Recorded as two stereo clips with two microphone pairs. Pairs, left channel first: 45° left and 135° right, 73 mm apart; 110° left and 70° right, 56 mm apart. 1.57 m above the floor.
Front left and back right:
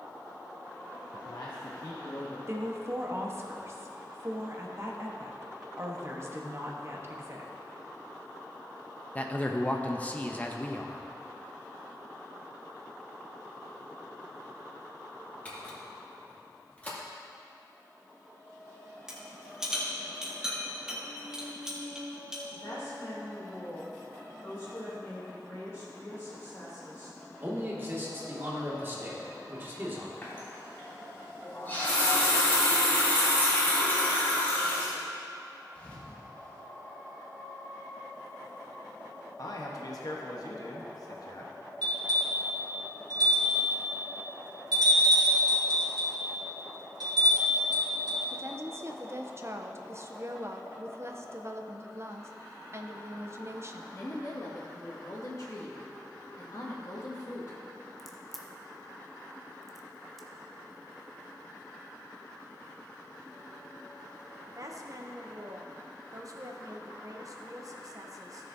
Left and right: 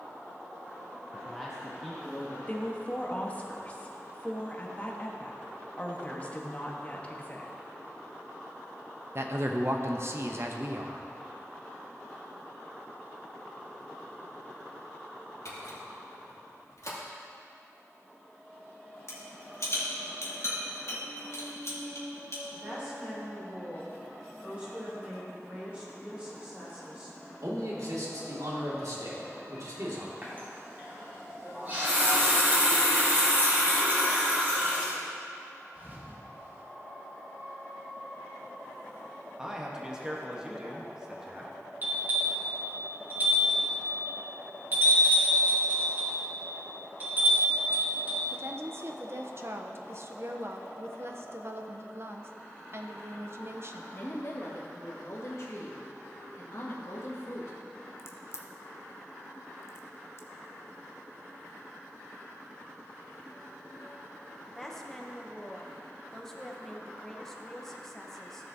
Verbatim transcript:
There were four Oscars, four at that epoch. Arthurs did not yet exist. That other who walked on the sea is as we are. Best men in the world, those who have made the greatest real successes. Only exists the honor of the state, which is his honor. I have to be as careful as you do, said Jack. The tendency of the deaf child is to grow up with less development of life and of the imagination. In the middle of it grew a golden tree, and on a golden fruit. Best men in the world, those who have made the greatest real successes.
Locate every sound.
1.1 s a man speaking: 35° left, 0.5 m; by 2.4 s 10° left, 2.5 m
2.5 s a woman speaking: 175° left, 1.2 m
9.2 s a man speaking: 30° right, 0.7 m
15.4 s a camera shutter: 110° left, 2.5 m
19.1 s a rattle: 145° left, 1.8 m
22.5 s a woman speaking: 5° right, 3.5 m
27.4 s a man speaking: 80° right, 2 m
30.2 s a running tap: 15° right, 2.5 m
35.8 s a thud: 20° right, 1.8 m
39.4 s a man speaking: 5° left, 1.2 m
41.8 s a bell: 125° right, 3 m
48.3 s a woman speaking: 95° right, 0.7 m
53.9 s a woman speaking: 80° left, 1.9 m
58.0 s a crack: 135° left, 0.7 m
64.5 s a woman speaking: 170° right, 0.9 m